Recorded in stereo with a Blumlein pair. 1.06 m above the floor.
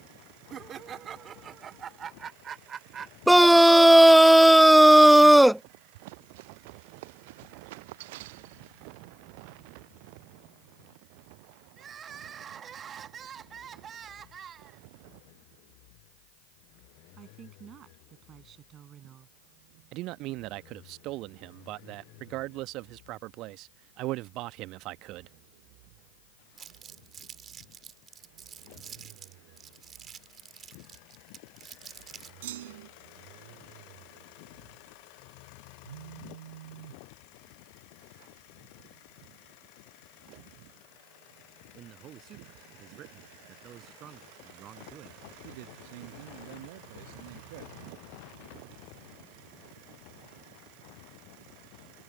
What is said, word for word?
I think not, replied Chateau Renaud. I do not mean that I could have stolen him, but that, regardless of his proper place, I would have bought him if I could. In the Holy Sutras, it is written that those strongest in wrongdoing who did the same thing and done more place than they could.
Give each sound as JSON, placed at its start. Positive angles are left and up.
{"t": 0.5, "sound": "laughter", "azimuth_deg": -25}
{"t": 3.3, "sound": "a scream", "azimuth_deg": 0}
{"t": 5.9, "sound": "running footsteps", "azimuth_deg": -50}
{"t": 11.8, "sound": "crying", "azimuth_deg": -25}
{"t": 17.2, "sound": "a woman speaking", "azimuth_deg": -25}
{"t": 19.9, "sound": "a man speaking", "azimuth_deg": -40}
{"t": 26.6, "sound": "crumpling", "azimuth_deg": -25}
{"t": 32.4, "sound": "a clunk", "azimuth_deg": -55}
{"t": 35.8, "sound": "a phone buzzing", "azimuth_deg": -55}
{"t": 41.8, "sound": "a man speaking", "azimuth_deg": -30}
{"t": 45.4, "sound": "a man speaking", "azimuth_deg": -50}